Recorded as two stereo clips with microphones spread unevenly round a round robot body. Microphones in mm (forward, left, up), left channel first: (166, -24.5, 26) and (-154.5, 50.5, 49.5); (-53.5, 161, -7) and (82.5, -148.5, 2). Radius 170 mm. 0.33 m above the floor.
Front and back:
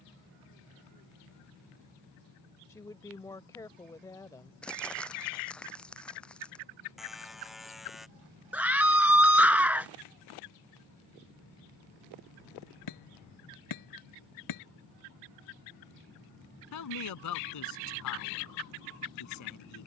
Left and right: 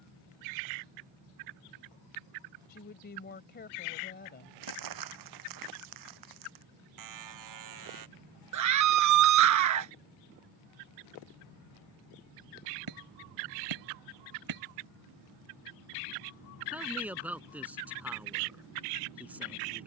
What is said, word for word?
She would be more careful with Adam. Tell me about this tower, he said.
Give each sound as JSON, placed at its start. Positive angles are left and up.
{"t": 2.7, "sound": "a woman speaking", "azimuth_deg": 65}
{"t": 4.6, "sound": "crumpling", "azimuth_deg": -100}
{"t": 7.0, "sound": "a buzzer", "azimuth_deg": -105}
{"t": 8.5, "sound": "a scream", "azimuth_deg": -105}
{"t": 12.9, "sound": "hammering", "azimuth_deg": -40}
{"t": 16.7, "sound": "a man speaking", "azimuth_deg": 20}